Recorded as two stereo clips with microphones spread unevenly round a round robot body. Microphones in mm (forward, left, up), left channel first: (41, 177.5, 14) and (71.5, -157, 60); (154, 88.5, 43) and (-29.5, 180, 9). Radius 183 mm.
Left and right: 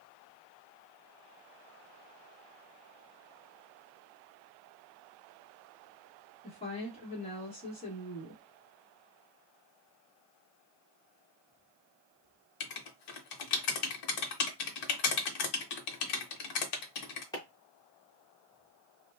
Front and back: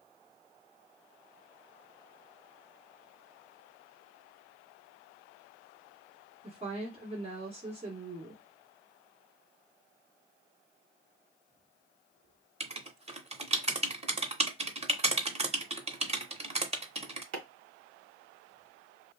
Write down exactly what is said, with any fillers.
Defiant of analysis and rule.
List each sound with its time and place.
6.4 s a woman speaking: 140° left, 1.5 m
12.6 s writing: 90° left, 0.8 m
17.3 s chopping: 175° left, 0.7 m